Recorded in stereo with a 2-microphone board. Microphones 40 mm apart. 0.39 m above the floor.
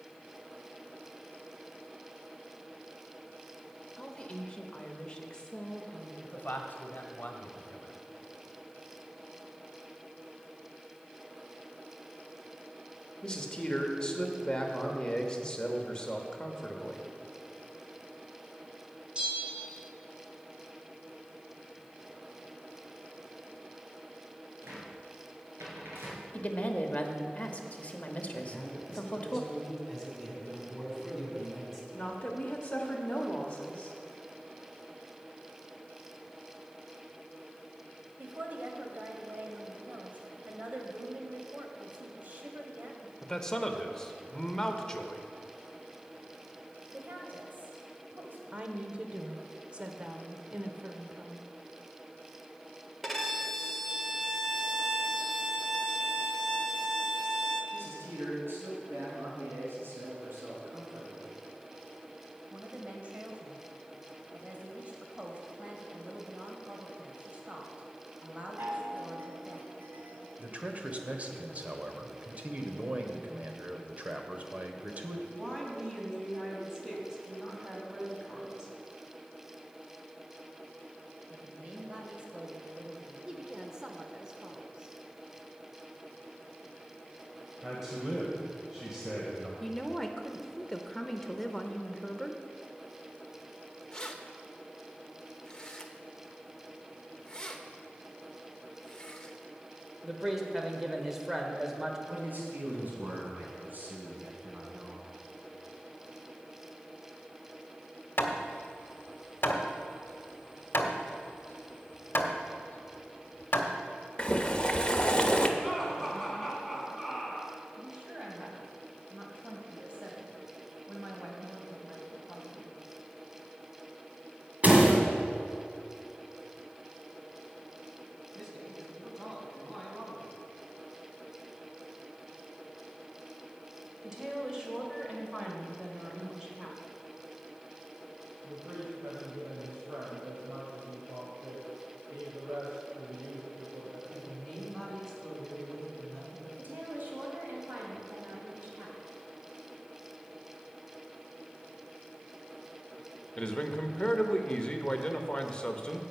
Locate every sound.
4.0 s a woman speaking: 20° left (ahead or behind), 1.0 m
6.2 s a man speaking: 50° left (ahead or behind), 1.4 m
13.2 s a man speaking: 20° left (ahead or behind), 1.2 m
19.1 s a bell: 25° right (ahead or behind), 2.0 m
24.6 s a cupboard door: 65° right (ahead or behind), 3.5 m
26.3 s a woman speaking: 35° left (ahead or behind), 1.0 m
28.4 s a man speaking: 5° right (ahead or behind), 3.5 m
31.9 s a woman speaking: 30° left (ahead or behind), 1.1 m
38.2 s a woman speaking: 45° right (ahead or behind), 1.5 m
43.2 s a man speaking: 15° left (ahead or behind), 0.9 m
46.9 s a woman speaking: 55° right (ahead or behind), 1.5 m
48.5 s a woman speaking: 30° right (ahead or behind), 0.9 m
53.0 s a violin: 5° left (ahead or behind), 1.0 m
57.7 s a man speaking: 75° right (ahead or behind), 3.5 m
62.5 s a woman speaking: 30° right (ahead or behind), 1.9 m
68.6 s a chime: 70° right (ahead or behind), 1.6 m
70.4 s a man speaking: 40° right (ahead or behind), 1.1 m
75.3 s a woman speaking: 15° right (ahead or behind), 2.5 m
81.3 s a woman speaking: 25° right (ahead or behind), 1.6 m
83.2 s a woman speaking: 20° right (ahead or behind), 0.8 m
87.6 s a man speaking: 15° right (ahead or behind), 1.5 m
89.6 s a woman speaking: 10° left (ahead or behind), 0.8 m
93.9 s keys jangling: 20° left (ahead or behind), 0.8 m
100.0 s a man speaking: 10° right (ahead or behind), 1.3 m
102.1 s a man speaking: 45° right (ahead or behind), 3.5 m
108.2 s hammering: 55° left (ahead or behind), 1.0 m
114.2 s boiling: 25° left (ahead or behind), 0.8 m
115.6 s laughter: 5° right (ahead or behind), 4 m
117.8 s a woman speaking: 30° right (ahead or behind), 2.5 m
124.6 s a door slam: 40° right (ahead or behind), 2 m
128.3 s a man speaking: 10° right (ahead or behind), 3 m
134.0 s a woman speaking: 20° right (ahead or behind), 1.8 m
138.4 s a man speaking: 55° right (ahead or behind), 1.8 m
144.1 s a woman speaking: 10° right (ahead or behind), 3.5 m
146.6 s a woman speaking: 55° right (ahead or behind), 2.5 m
153.4 s a man speaking: 25° left (ahead or behind), 0.8 m